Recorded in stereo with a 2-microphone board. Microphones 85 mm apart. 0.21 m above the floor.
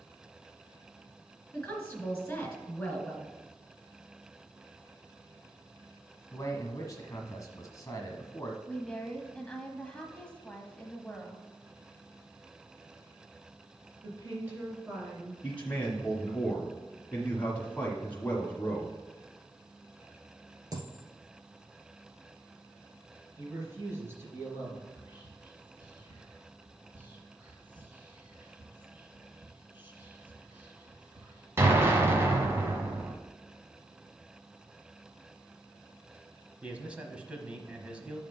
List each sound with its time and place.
1.5 s a woman speaking: 15° left (ahead or behind), 2.5 m
6.3 s a man speaking: 40° left (ahead or behind), 1.4 m
8.7 s a woman speaking: 10° left (ahead or behind), 1.1 m
14.0 s a woman speaking: 20° right (ahead or behind), 3.5 m
15.4 s a man speaking: 20° left (ahead or behind), 1.4 m
20.7 s a dropped coin: 45° right (ahead or behind), 1.3 m
23.4 s a man speaking: 25° right (ahead or behind), 3 m
24.9 s whispering: 20° right (ahead or behind), 2.5 m
31.6 s an explosion: 25° right (ahead or behind), 1.4 m
36.6 s a man speaking: 15° right (ahead or behind), 1.0 m